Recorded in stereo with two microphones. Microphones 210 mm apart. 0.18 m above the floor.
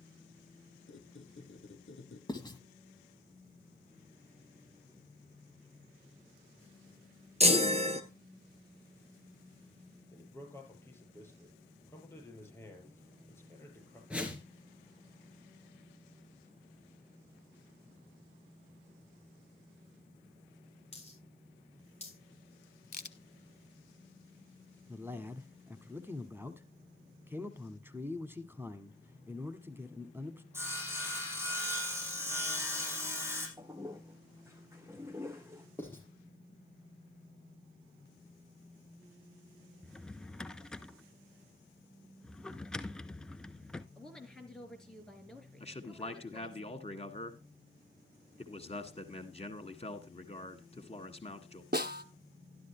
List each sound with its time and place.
0.9 s a squeak: 70° left (ahead or behind), 2.5 m
2.3 s writing: 20° left (ahead or behind), 1.6 m
7.4 s a chime: 30° right (ahead or behind), 1.5 m
10.1 s a man speaking: 10° left (ahead or behind), 5.5 m
14.1 s a whoosh: 5° right (ahead or behind), 3 m
20.9 s a dropped coin: 30° left (ahead or behind), 6.5 m
22.9 s a crack: 50° left (ahead or behind), 0.8 m
24.9 s a man speaking: 10° right (ahead or behind), 1.3 m
30.5 s sawing: 10° right (ahead or behind), 5.5 m
33.6 s a toilet flushing: 10° right (ahead or behind), 1.9 m
35.8 s writing: 10° left (ahead or behind), 5.5 m
39.8 s a drawer: 5° left (ahead or behind), 0.7 m
44.0 s a woman speaking: 5° left (ahead or behind), 3 m
45.6 s a man speaking: 30° left (ahead or behind), 1.8 m
51.7 s a snare drum: 50° right (ahead or behind), 0.9 m